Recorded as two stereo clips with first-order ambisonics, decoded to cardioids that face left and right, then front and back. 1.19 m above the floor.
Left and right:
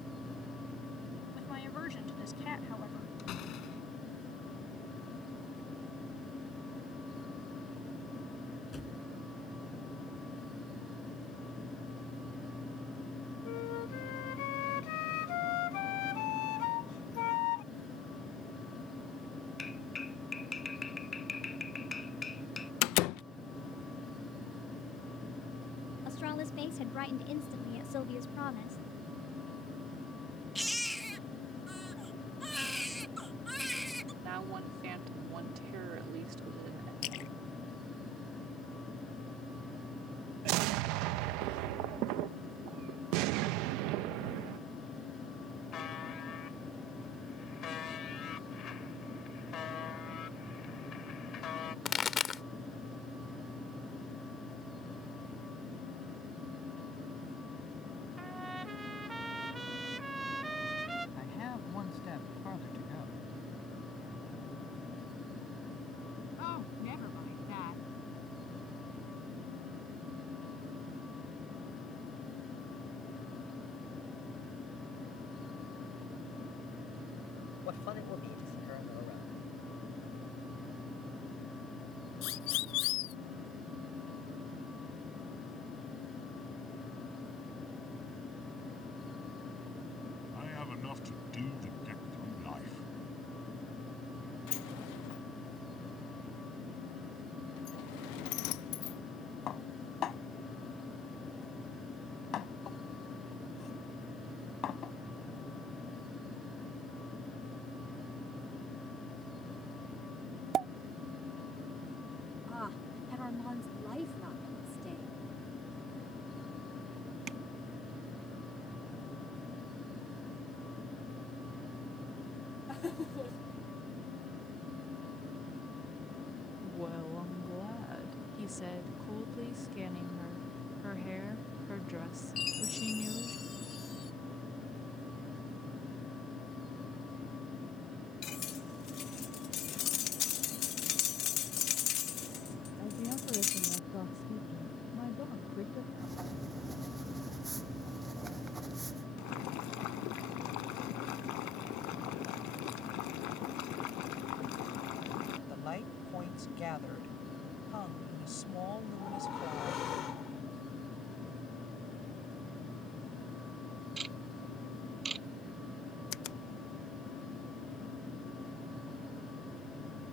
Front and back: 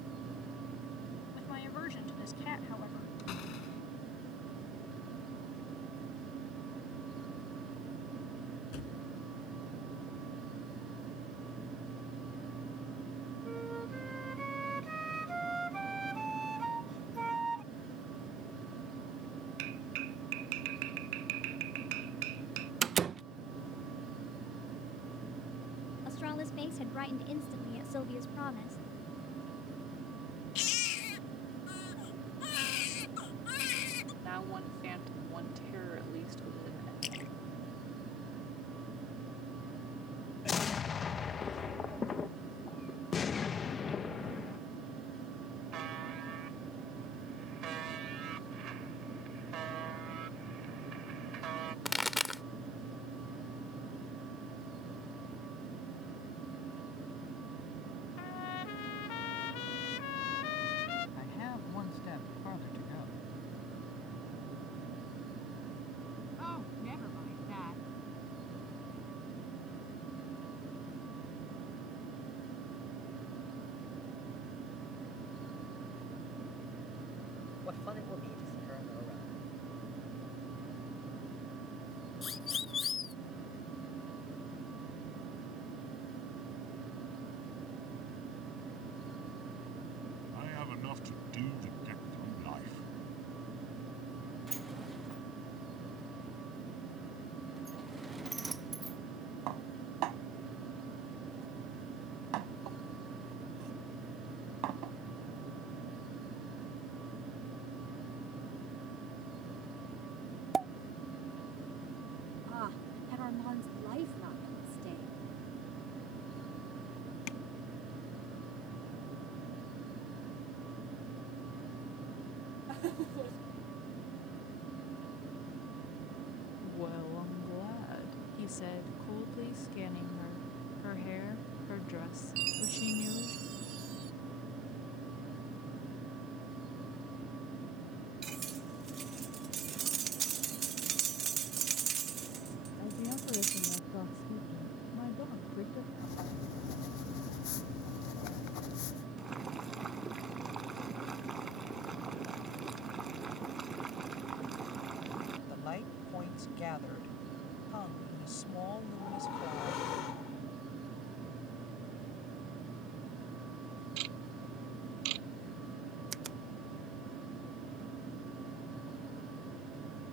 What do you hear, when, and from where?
1.3 s a woman speaking: 30° left
3.2 s a door slam: 45° left
8.7 s a door slam: 15° left
13.4 s a flute: 100° left
19.6 s a clap: 165° left
22.8 s a door slam: 115° left
26.1 s a woman speaking: 55° left
30.6 s a baby crying: straight ahead
34.2 s a woman speaking: 130° right
37.0 s a splash: 60° left
40.5 s an explosion: 70° right
45.7 s a buzzer: 140° left
51.9 s a pop: 75° left
58.2 s a trumpet: 10° right
61.2 s a man speaking: 30° left
66.4 s a woman speaking: 90° left
77.7 s a man speaking: 85° left
82.2 s a siren: 65° left
90.3 s a man speaking: 165° left
94.5 s a sliding door: 100° left
99.5 s dishes clattering: 145° left
110.5 s a pop: 120° right
112.5 s a woman speaking: straight behind
117.3 s tapping: 35° right
122.7 s laughter: 165° left
126.6 s a woman speaking: 10° left
132.4 s a chime: 155° left
138.2 s cutlery clinking: 125° left
142.8 s a woman speaking: 35° left
146.0 s writing: 10° right
149.2 s boiling: 105° left
155.5 s a woman speaking: 40° left
159.0 s a whoosh: 40° left
164.0 s ticking: 165° right
166.1 s a finger snap: 120° left